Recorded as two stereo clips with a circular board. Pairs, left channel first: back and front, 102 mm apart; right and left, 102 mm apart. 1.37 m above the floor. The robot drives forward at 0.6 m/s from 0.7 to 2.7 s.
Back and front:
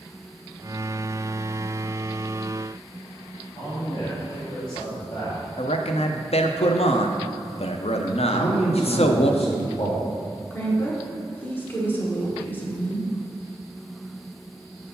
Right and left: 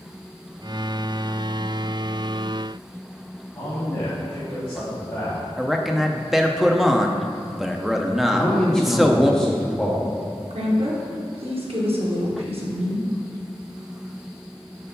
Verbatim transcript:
I reckon I'd better put them on, but I'd rather not. It's so warm. Grandpa, please give us a little piece of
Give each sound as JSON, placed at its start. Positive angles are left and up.
{"t": 3.5, "sound": "a man speaking", "azimuth_deg": -155, "distance_m": 2.0}
{"t": 5.6, "sound": "a man speaking", "azimuth_deg": 180, "distance_m": 0.5}
{"t": 8.3, "sound": "a man speaking", "azimuth_deg": -175, "distance_m": 0.9}
{"t": 10.5, "sound": "a woman speaking", "azimuth_deg": 110, "distance_m": 1.3}